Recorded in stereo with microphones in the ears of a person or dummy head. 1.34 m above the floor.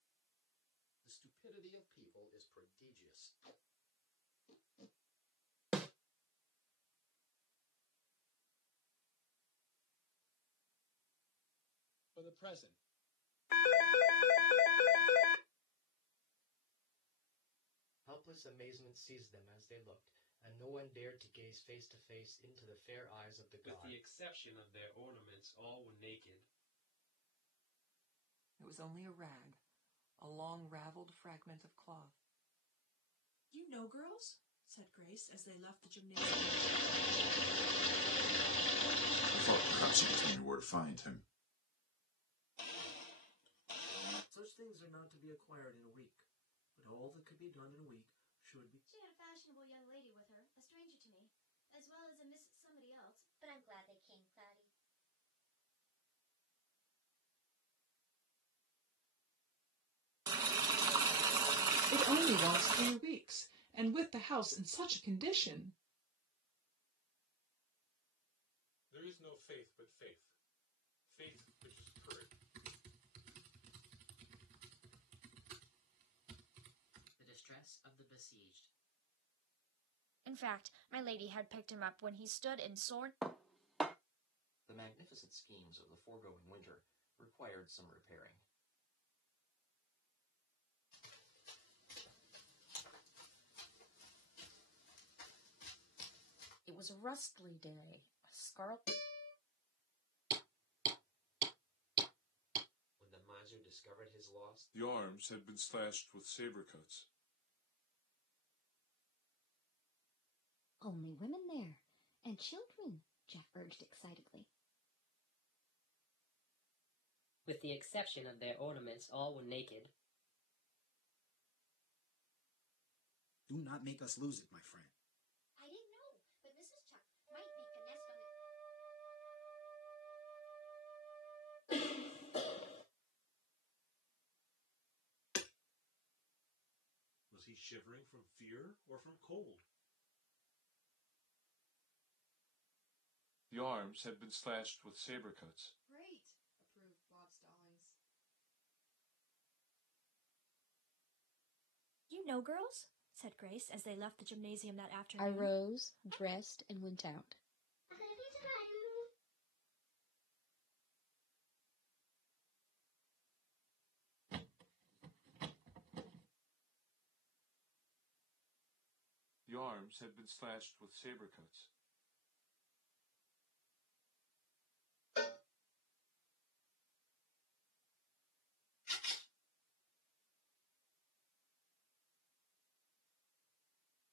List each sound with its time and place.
1.0 s a man speaking: 90° left, 5.5 m; by 3.3 s 80° left, 2.5 m
3.4 s tape being pulled: 50° left (ahead or behind), 2.5 m
5.7 s a snare drum: 5° right (ahead or behind), 0.9 m
12.2 s a man speaking: 30° left (ahead or behind), 1.2 m
13.5 s a phone ringing: 55° left (ahead or behind), 0.7 m
18.1 s a man speaking: 15° left (ahead or behind), 4.5 m
23.6 s a man speaking: 45° left (ahead or behind), 4.5 m
28.6 s a woman speaking: 15° right (ahead or behind), 1.2 m
33.5 s a woman speaking: 80° left, 3 m
36.2 s boiling: 40° left (ahead or behind), 6.5 m
39.3 s a man speaking: 90° left, 2.0 m
42.6 s a blender: 50° left (ahead or behind), 1.7 m
44.3 s a man speaking: 80° left, 4.5 m
48.9 s a woman speaking: 80° left, 3 m
53.4 s a woman speaking: 5° right (ahead or behind), 3.5 m
60.3 s boiling: 20° right (ahead or behind), 1.2 m
61.9 s a woman speaking: 30° right (ahead or behind), 2 m
68.9 s a man speaking: 75° left (ahead or behind), 4 m
71.3 s typing on a keyboard: 30° right (ahead or behind), 1.1 m
77.2 s a man speaking: 75° left (ahead or behind), 3.5 m
80.3 s a woman speaking: 90° right, 0.6 m
83.2 s dishes clattering: centre (ahead or behind), 0.5 m
84.7 s a man speaking: 15° left (ahead or behind), 2.5 m
90.9 s running footsteps: 55° left (ahead or behind), 6 m
96.7 s a woman speaking: 20° left (ahead or behind), 1.3 m
98.9 s a guitar: 50° left (ahead or behind), 6 m
100.3 s hammering: 20° right (ahead or behind), 3 m
103.0 s a man speaking: 10° left (ahead or behind), 4 m
104.7 s a man speaking: 60° left (ahead or behind), 1.2 m
110.8 s a woman speaking: 25° left (ahead or behind), 0.6 m
117.5 s a man speaking: 40° left (ahead or behind), 1.1 m
123.5 s a man speaking: 70° left (ahead or behind), 1.0 m
125.6 s a woman speaking: 40° left (ahead or behind), 6 m
127.3 s a flute: 5° left (ahead or behind), 4 m
131.7 s a cough: 35° left (ahead or behind), 0.8 m
135.3 s hammering: 70° left (ahead or behind), 1.8 m
137.3 s a man speaking: 70° left (ahead or behind), 4 m
143.5 s a man speaking: 5° right (ahead or behind), 1.1 m
145.9 s a woman speaking: 85° left, 5 m
152.1 s a woman speaking: 40° right (ahead or behind), 0.7 m
155.2 s a woman speaking: 20° left (ahead or behind), 0.5 m
157.9 s singing: 60° left (ahead or behind), 2 m
164.3 s a thud: 40° right (ahead or behind), 0.9 m
169.5 s a man speaking: 10° right (ahead or behind), 1.1 m
175.2 s a cowbell: 25° left (ahead or behind), 1.1 m
178.9 s a camera shutter: 45° left (ahead or behind), 5 m